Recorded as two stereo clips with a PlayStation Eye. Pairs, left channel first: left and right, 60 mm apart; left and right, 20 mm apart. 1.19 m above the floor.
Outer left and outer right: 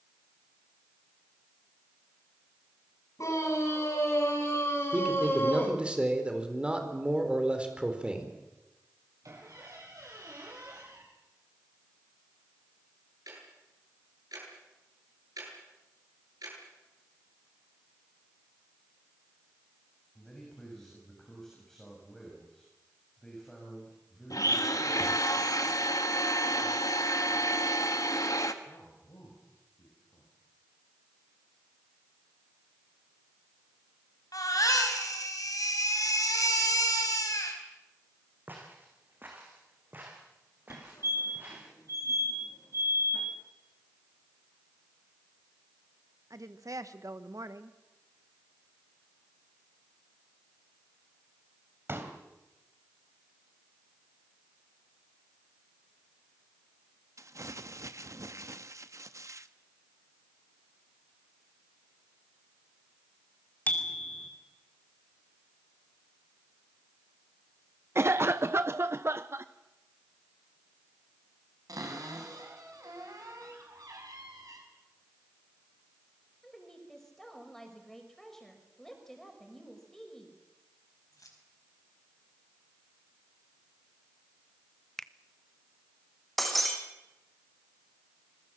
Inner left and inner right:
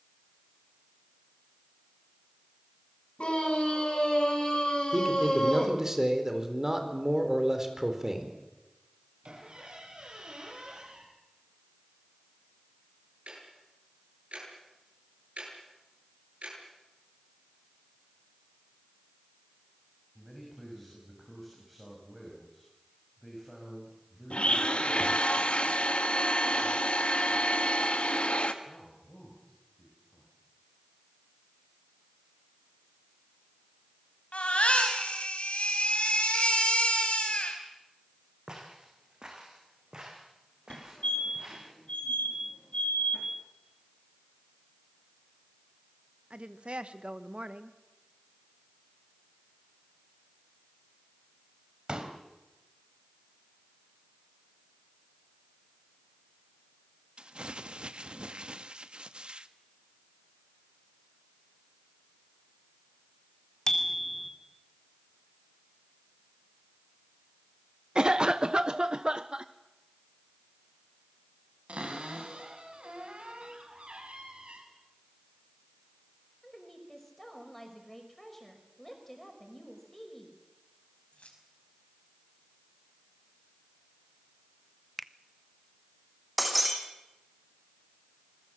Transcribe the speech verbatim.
He could think of nothing to say that was not more or less profane. In many places of the coast of South Wales, they found very unusual... Oh, oh, dear, fine. I didn't say I should go in the morning. Underneath this stone lies a great treasure. Lift it up and you will see.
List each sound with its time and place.
3.2 s a scream: 60° left (ahead or behind), 9.5 m; by 5.8 s 35° left (ahead or behind), 7.5 m
4.9 s a man speaking: 20° right (ahead or behind), 4 m
9.2 s a squeak: 65° right (ahead or behind), 7.5 m
13.3 s ticking: 85° right, 9.5 m
20.1 s a man speaking: 5° left (ahead or behind), 6 m
24.3 s a blender: 70° left (ahead or behind), 1.8 m
28.6 s a man speaking: 65° left (ahead or behind), 8 m
34.3 s a baby crying: 80° left, 4.5 m
38.5 s footsteps: 35° right (ahead or behind), 5 m; by 41.7 s 30° right (ahead or behind), 7 m
40.7 s a fire alarm: 75° left (ahead or behind), 4 m
46.3 s a woman speaking: 65° right (ahead or behind), 1.4 m
51.9 s a pop: 40° right (ahead or behind), 3 m
57.2 s crumpling: 55° right (ahead or behind), 0.9 m
63.7 s a bicycle bell: 30° left (ahead or behind), 2.5 m
68.0 s a cough: 45° right (ahead or behind), 0.6 m
71.7 s a cupboard door: 80° right, 5.5 m
76.4 s a woman speaking: 5° left (ahead or behind), 5.5 m
81.1 s keys jangling: 75° left (ahead or behind), 5 m
85.0 s a finger snap: 5° left (ahead or behind), 0.7 m
86.4 s breaking glass: centre (ahead or behind), 4 m